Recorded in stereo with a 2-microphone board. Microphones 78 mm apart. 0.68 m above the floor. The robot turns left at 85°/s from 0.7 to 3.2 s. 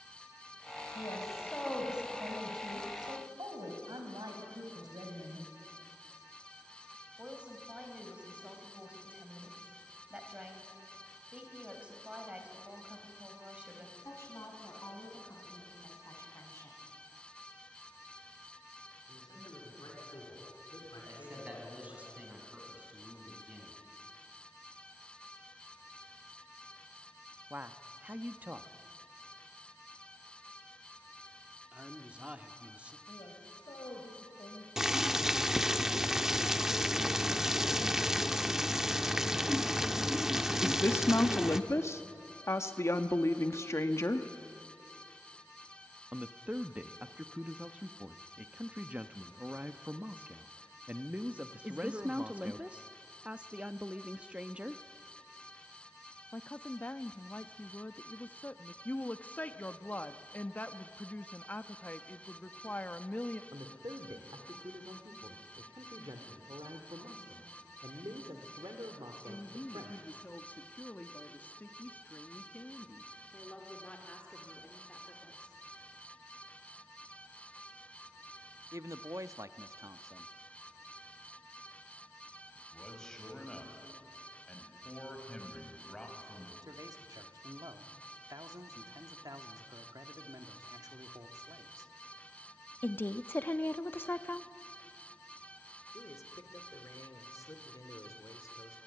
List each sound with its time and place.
0.9 s a woman speaking: 75° left, 5 m; by 5.5 s 120° right, 5 m
7.2 s a woman speaking: 15° right (ahead or behind), 4 m
14.0 s a woman speaking: 35° left (ahead or behind), 6.5 m
19.1 s a man speaking: 55° left (ahead or behind), 7.5 m
21.1 s a man speaking: 20° right (ahead or behind), 5 m
27.5 s a man speaking: 20° right (ahead or behind), 1.0 m
31.7 s a man speaking: 15° right (ahead or behind), 1.7 m
33.1 s a woman speaking: 75° left (ahead or behind), 3.5 m
34.8 s boiling: 5° right (ahead or behind), 0.8 m
40.6 s a woman speaking: 40° left (ahead or behind), 1.3 m
46.1 s a man speaking: 20° right (ahead or behind), 0.7 m
51.6 s a woman speaking: 15° right (ahead or behind), 0.6 m
56.3 s a woman speaking: 25° left (ahead or behind), 0.6 m
58.9 s a woman speaking: 20° left (ahead or behind), 0.9 m
63.5 s a man speaking: 65° right (ahead or behind), 2 m
69.2 s a woman speaking: 25° left (ahead or behind), 1.2 m
73.3 s a woman speaking: 15° left (ahead or behind), 2 m
78.7 s a woman speaking: 45° right (ahead or behind), 0.7 m
82.5 s a man speaking: 10° left (ahead or behind), 4.5 m
86.6 s a man speaking: 55° right (ahead or behind), 1.6 m
92.8 s a woman speaking: 30° left (ahead or behind), 0.8 m
95.9 s a man speaking: 45° left (ahead or behind), 2.5 m